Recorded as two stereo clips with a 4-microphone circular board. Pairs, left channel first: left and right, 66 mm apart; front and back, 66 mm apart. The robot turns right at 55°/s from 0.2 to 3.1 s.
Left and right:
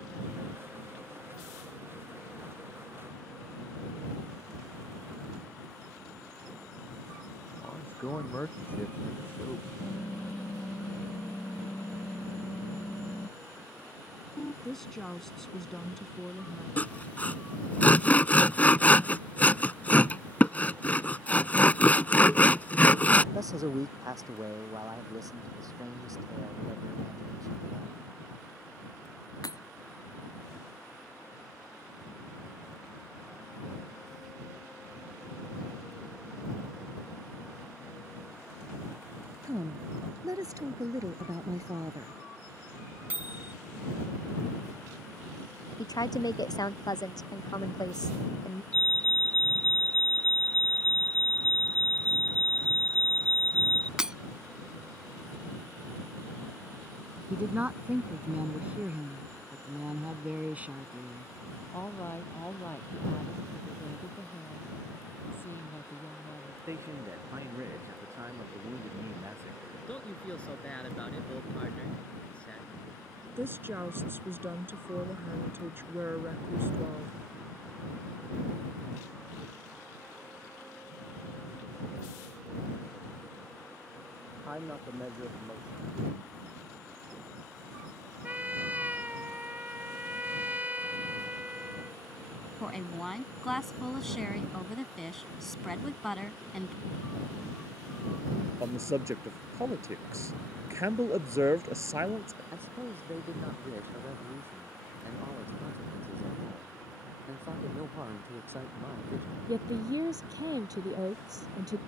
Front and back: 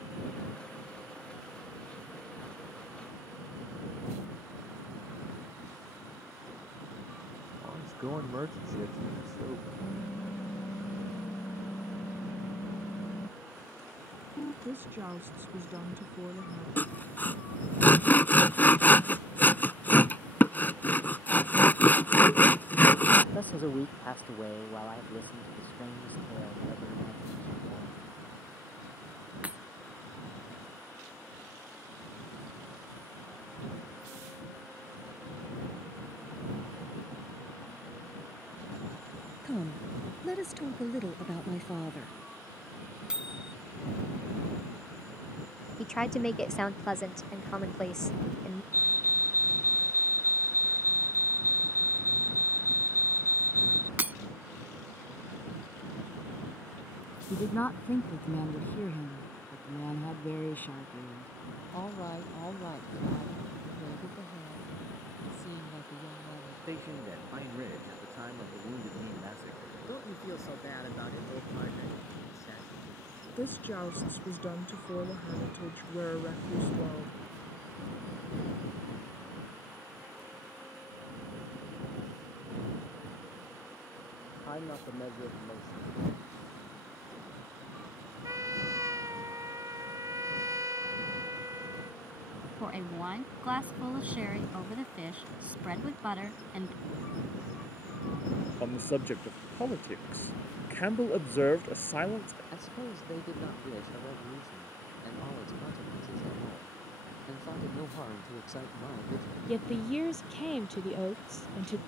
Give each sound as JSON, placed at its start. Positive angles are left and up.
{"t": 7.6, "sound": "a man speaking", "azimuth_deg": 150}
{"t": 9.8, "sound": "typing on a keyboard", "azimuth_deg": 40}
{"t": 14.6, "sound": "a woman speaking", "azimuth_deg": 170}
{"t": 16.8, "sound": "sawing", "azimuth_deg": 40}
{"t": 23.3, "sound": "a man speaking", "azimuth_deg": -65}
{"t": 29.4, "sound": "breaking glass", "azimuth_deg": 110}
{"t": 39.4, "sound": "a woman speaking", "azimuth_deg": -90}
{"t": 43.1, "sound": "a microwave", "azimuth_deg": -115}
{"t": 45.8, "sound": "a woman speaking", "azimuth_deg": 80}
{"t": 48.7, "sound": "a fire alarm", "azimuth_deg": 25}
{"t": 54.0, "sound": "breaking glass", "azimuth_deg": -155}
{"t": 57.3, "sound": "a woman speaking", "azimuth_deg": -40}
{"t": 61.7, "sound": "a woman speaking", "azimuth_deg": 35}
{"t": 66.7, "sound": "a man speaking", "azimuth_deg": -135}
{"t": 69.9, "sound": "a man speaking", "azimuth_deg": 20}
{"t": 73.4, "sound": "a woman speaking", "azimuth_deg": -50}
{"t": 84.4, "sound": "a man speaking", "azimuth_deg": -15}
{"t": 88.2, "sound": "a trumpet", "azimuth_deg": -155}
{"t": 92.6, "sound": "a woman speaking", "azimuth_deg": 170}
{"t": 98.6, "sound": "a man speaking", "azimuth_deg": -55}
{"t": 102.5, "sound": "a man speaking", "azimuth_deg": -35}
{"t": 109.5, "sound": "a woman speaking", "azimuth_deg": -85}